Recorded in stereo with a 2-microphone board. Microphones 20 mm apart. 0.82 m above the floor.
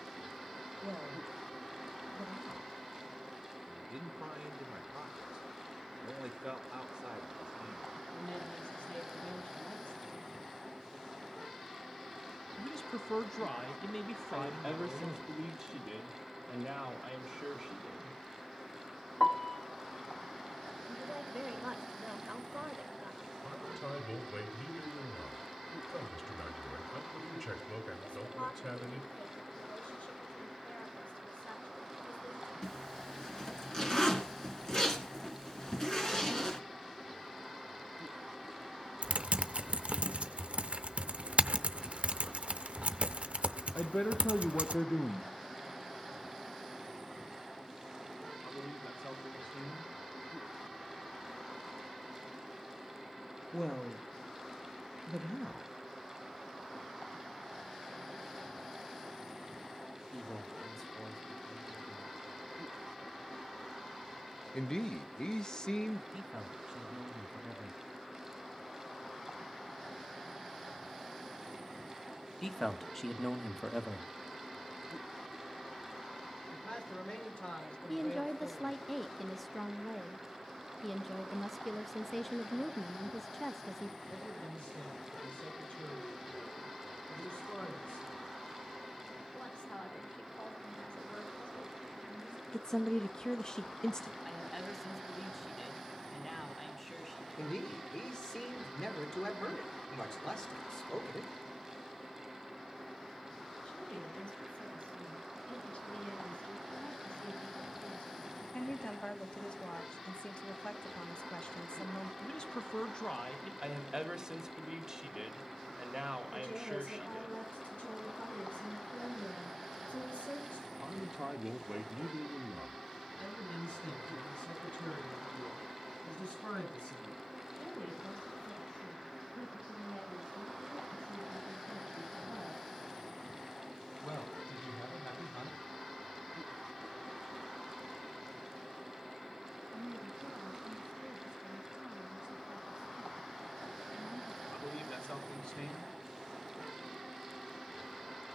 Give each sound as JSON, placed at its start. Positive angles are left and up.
{"t": 0.8, "sound": "a woman speaking", "side_deg": -15, "distance_m": 1.2}
{"t": 3.7, "sound": "a man speaking", "side_deg": -30, "distance_m": 0.8}
{"t": 8.1, "sound": "a woman speaking", "side_deg": 65, "distance_m": 6.5}
{"t": 12.6, "sound": "a man speaking", "side_deg": 20, "distance_m": 0.8}
{"t": 14.3, "sound": "a woman speaking", "side_deg": -5, "distance_m": 0.9}
{"t": 19.2, "sound": "a piano", "side_deg": 30, "distance_m": 1.5}
{"t": 20.9, "sound": "a woman speaking", "side_deg": -20, "distance_m": 1.0}
{"t": 23.4, "sound": "a man speaking", "side_deg": 15, "distance_m": 3.0}
{"t": 28.0, "sound": "a woman speaking", "side_deg": 75, "distance_m": 3.5}
{"t": 32.6, "sound": "a zipper", "side_deg": 30, "distance_m": 2.0}
{"t": 39.0, "sound": "typing on a keyboard", "side_deg": -75, "distance_m": 0.6}
{"t": 43.8, "sound": "a man speaking", "side_deg": 65, "distance_m": 1.0}
{"t": 48.4, "sound": "a man speaking", "side_deg": 65, "distance_m": 1.5}
{"t": 53.5, "sound": "a woman speaking", "side_deg": 20, "distance_m": 0.8}
{"t": 60.1, "sound": "a man speaking", "side_deg": 15, "distance_m": 1.3}
{"t": 64.5, "sound": "a man speaking", "side_deg": 30, "distance_m": 0.5}
{"t": 66.1, "sound": "a man speaking", "side_deg": -40, "distance_m": 1.4}
{"t": 72.4, "sound": "a man speaking", "side_deg": 10, "distance_m": 1.0}
{"t": 76.5, "sound": "a man speaking", "side_deg": 50, "distance_m": 3.5}
{"t": 77.9, "sound": "a woman speaking", "side_deg": 0, "distance_m": 0.8}
{"t": 84.1, "sound": "a man speaking", "side_deg": 75, "distance_m": 3.0}
{"t": 89.3, "sound": "a woman speaking", "side_deg": 60, "distance_m": 3.0}
{"t": 92.5, "sound": "a woman speaking", "side_deg": 30, "distance_m": 0.8}
{"t": 94.2, "sound": "a woman speaking", "side_deg": 5, "distance_m": 3.0}
{"t": 97.4, "sound": "a man speaking", "side_deg": 30, "distance_m": 2.5}
{"t": 103.7, "sound": "a woman speaking", "side_deg": 60, "distance_m": 7.0}
{"t": 108.5, "sound": "a woman speaking", "side_deg": 45, "distance_m": 1.1}
{"t": 112.2, "sound": "a man speaking", "side_deg": 40, "distance_m": 1.1}
{"t": 113.6, "sound": "a woman speaking", "side_deg": -20, "distance_m": 1.9}
{"t": 116.3, "sound": "a woman speaking", "side_deg": 75, "distance_m": 8.0}
{"t": 120.8, "sound": "a man speaking", "side_deg": -15, "distance_m": 0.8}
{"t": 123.2, "sound": "a man speaking", "side_deg": 80, "distance_m": 8.0}
{"t": 127.5, "sound": "a woman speaking", "side_deg": 80, "distance_m": 6.0}
{"t": 134.0, "sound": "a man speaking", "side_deg": 75, "distance_m": 5.0}
{"t": 139.7, "sound": "a woman speaking", "side_deg": -40, "distance_m": 1.4}
{"t": 144.5, "sound": "a man speaking", "side_deg": 45, "distance_m": 3.0}